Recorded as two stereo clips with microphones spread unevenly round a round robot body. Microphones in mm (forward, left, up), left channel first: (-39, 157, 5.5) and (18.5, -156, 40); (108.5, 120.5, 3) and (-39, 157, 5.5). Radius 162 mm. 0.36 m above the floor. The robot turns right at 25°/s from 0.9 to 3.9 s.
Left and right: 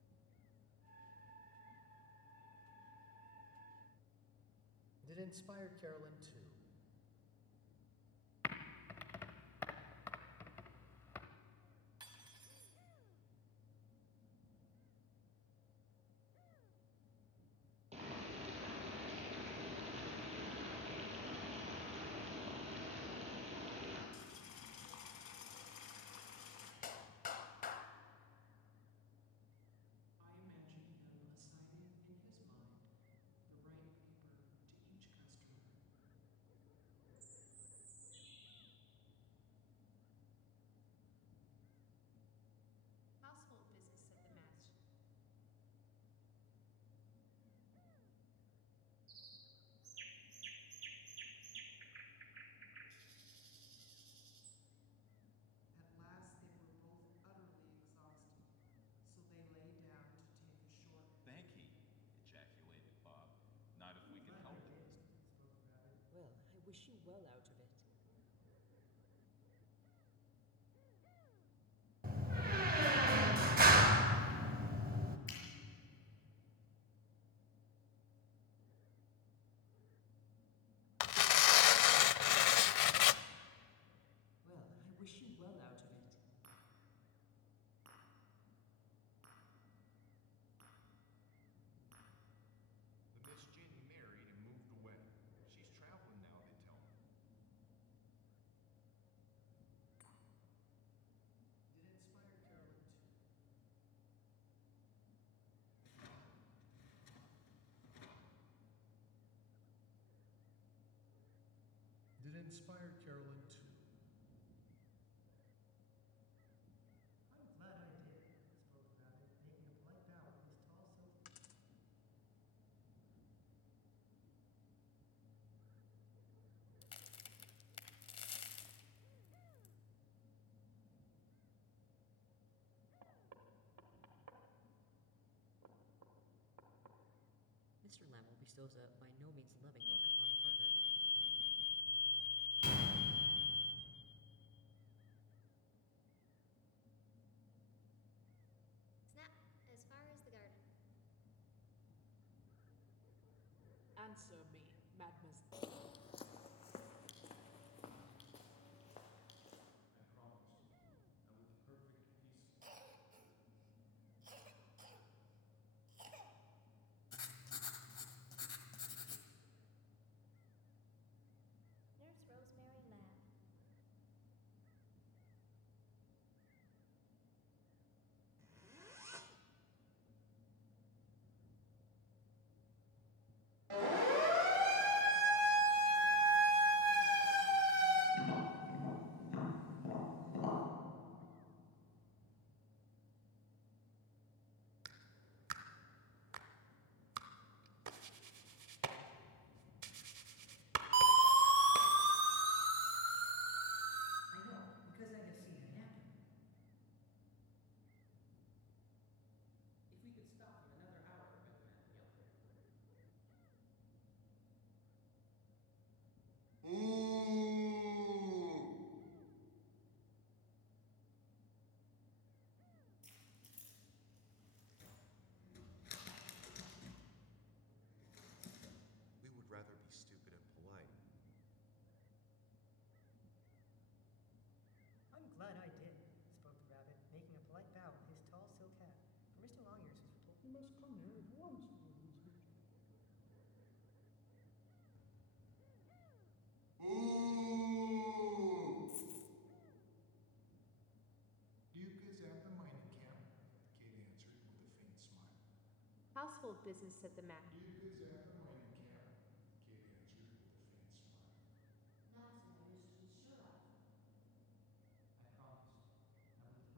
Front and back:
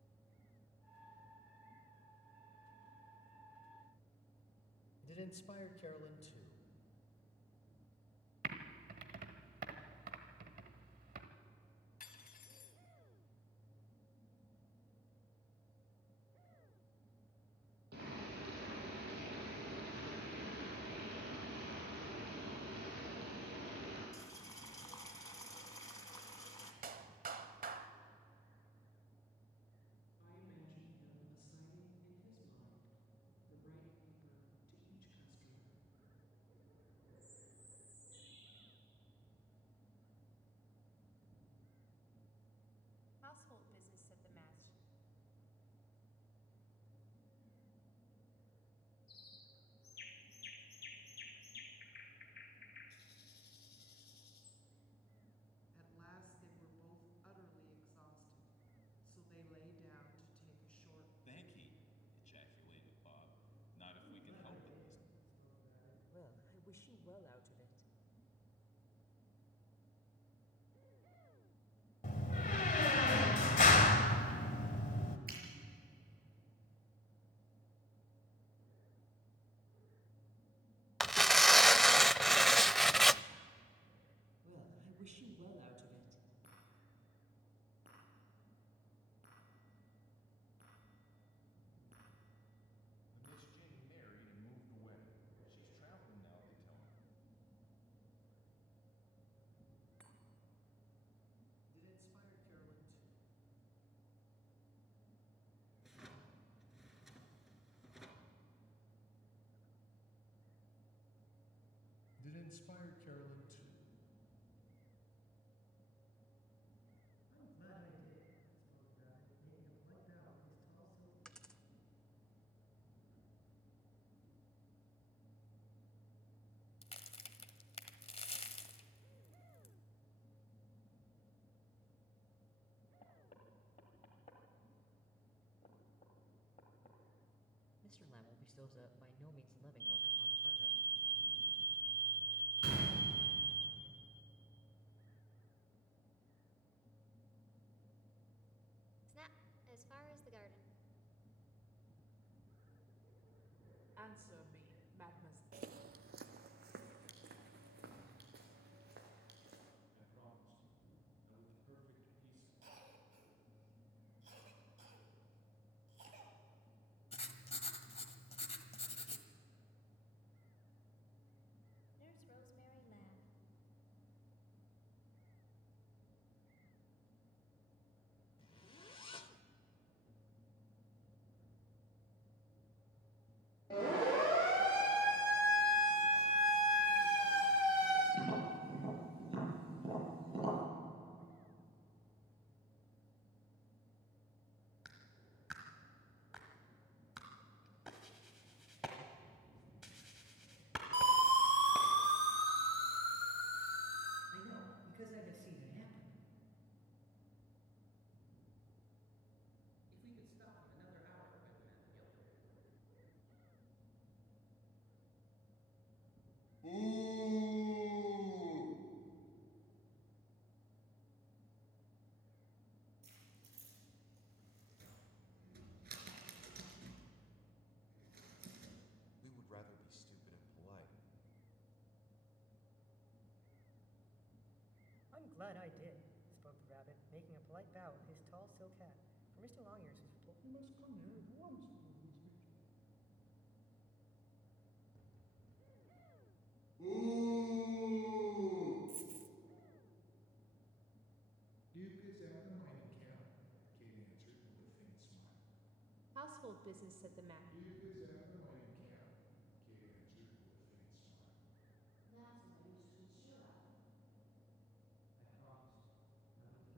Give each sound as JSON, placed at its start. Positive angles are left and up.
{"t": 5.0, "sound": "a man speaking", "azimuth_deg": 0, "distance_m": 1.3}
{"t": 8.4, "sound": "typing on a keyboard", "azimuth_deg": 180, "distance_m": 1.2}
{"t": 12.0, "sound": "cutlery clinking", "azimuth_deg": 0, "distance_m": 1.7}
{"t": 17.9, "sound": "boiling", "azimuth_deg": -150, "distance_m": 4.5}
{"t": 24.1, "sound": "boiling", "azimuth_deg": 55, "distance_m": 3.5}
{"t": 26.8, "sound": "a clap", "azimuth_deg": 160, "distance_m": 1.2}
{"t": 30.2, "sound": "a woman speaking", "azimuth_deg": -65, "distance_m": 5.0}
{"t": 37.2, "sound": "a bird", "azimuth_deg": -125, "distance_m": 10.0}
{"t": 43.2, "sound": "a woman speaking", "azimuth_deg": 60, "distance_m": 2.5}
{"t": 49.1, "sound": "a bird", "azimuth_deg": -30, "distance_m": 2.5}
{"t": 55.7, "sound": "a woman speaking", "azimuth_deg": 70, "distance_m": 4.5}
{"t": 61.2, "sound": "a man speaking", "azimuth_deg": 20, "distance_m": 2.5}
{"t": 64.0, "sound": "a man speaking", "azimuth_deg": -135, "distance_m": 4.0}
{"t": 66.1, "sound": "a woman speaking", "azimuth_deg": -25, "distance_m": 0.9}
{"t": 72.0, "sound": "a door slam", "azimuth_deg": -15, "distance_m": 1.4}
{"t": 75.3, "sound": "a finger snap", "azimuth_deg": 155, "distance_m": 7.0}
{"t": 81.0, "sound": "tearing paper", "azimuth_deg": 75, "distance_m": 0.6}
{"t": 84.4, "sound": "a woman speaking", "azimuth_deg": 130, "distance_m": 3.5}
{"t": 86.4, "sound": "a chime", "azimuth_deg": -125, "distance_m": 5.5}
{"t": 93.1, "sound": "a man speaking", "azimuth_deg": -70, "distance_m": 2.0}
{"t": 100.0, "sound": "a chime", "azimuth_deg": 70, "distance_m": 4.0}
{"t": 101.7, "sound": "a man speaking", "azimuth_deg": 95, "distance_m": 4.5}
{"t": 105.8, "sound": "a drawer", "azimuth_deg": 80, "distance_m": 3.5}
{"t": 112.2, "sound": "a man speaking", "azimuth_deg": -25, "distance_m": 2.0}
{"t": 117.3, "sound": "a man speaking", "azimuth_deg": -55, "distance_m": 4.0}
{"t": 121.2, "sound": "a dropped coin", "azimuth_deg": 70, "distance_m": 1.2}
{"t": 126.8, "sound": "a crack", "azimuth_deg": 30, "distance_m": 1.3}
{"t": 133.0, "sound": "knocking", "azimuth_deg": -60, "distance_m": 1.6}
{"t": 137.8, "sound": "a man speaking", "azimuth_deg": -90, "distance_m": 0.8}
{"t": 139.8, "sound": "an alarm", "azimuth_deg": 165, "distance_m": 9.0}
{"t": 142.6, "sound": "a gunshot", "azimuth_deg": -150, "distance_m": 3.0}
{"t": 149.1, "sound": "a woman speaking", "azimuth_deg": 85, "distance_m": 1.4}
{"t": 154.0, "sound": "a woman speaking", "azimuth_deg": -140, "distance_m": 1.2}
{"t": 155.5, "sound": "footsteps", "azimuth_deg": 180, "distance_m": 0.5}
{"t": 159.9, "sound": "a man speaking", "azimuth_deg": 130, "distance_m": 4.5}
{"t": 162.6, "sound": "a cough", "azimuth_deg": -145, "distance_m": 2.0}
{"t": 167.1, "sound": "writing", "azimuth_deg": 25, "distance_m": 1.7}
{"t": 172.0, "sound": "a woman speaking", "azimuth_deg": -10, "distance_m": 2.0}
{"t": 178.4, "sound": "a zipper", "azimuth_deg": 5, "distance_m": 0.7}
{"t": 183.7, "sound": "a siren", "azimuth_deg": -90, "distance_m": 9.5}
{"t": 188.1, "sound": "tapping", "azimuth_deg": 110, "distance_m": 7.5}
{"t": 194.8, "sound": "a clap", "azimuth_deg": -105, "distance_m": 1.1}
{"t": 200.9, "sound": "a siren", "azimuth_deg": -125, "distance_m": 3.0}
{"t": 204.3, "sound": "a man speaking", "azimuth_deg": 130, "distance_m": 6.5}
{"t": 209.9, "sound": "a man speaking", "azimuth_deg": 165, "distance_m": 5.0}
{"t": 216.6, "sound": "a shout", "azimuth_deg": -50, "distance_m": 1.6}
{"t": 223.0, "sound": "keys jangling", "azimuth_deg": -165, "distance_m": 6.0}
{"t": 224.8, "sound": "a cupboard door", "azimuth_deg": 160, "distance_m": 3.5}
{"t": 229.2, "sound": "a man speaking", "azimuth_deg": -40, "distance_m": 1.0}
{"t": 235.1, "sound": "a man speaking", "azimuth_deg": 90, "distance_m": 1.8}
{"t": 240.4, "sound": "a man speaking", "azimuth_deg": 160, "distance_m": 1.3}
{"t": 244.9, "sound": "tapping", "azimuth_deg": 100, "distance_m": 8.5}
{"t": 246.8, "sound": "a shout", "azimuth_deg": -90, "distance_m": 4.5}
{"t": 248.9, "sound": "a dropped coin", "azimuth_deg": 140, "distance_m": 1.2}
{"t": 251.7, "sound": "a man speaking", "azimuth_deg": -80, "distance_m": 4.0}
{"t": 256.1, "sound": "a woman speaking", "azimuth_deg": -170, "distance_m": 0.9}
{"t": 257.5, "sound": "a man speaking", "azimuth_deg": -130, "distance_m": 7.5}
{"t": 262.1, "sound": "a woman speaking", "azimuth_deg": -120, "distance_m": 6.5}
{"t": 265.2, "sound": "a man speaking", "azimuth_deg": -85, "distance_m": 4.5}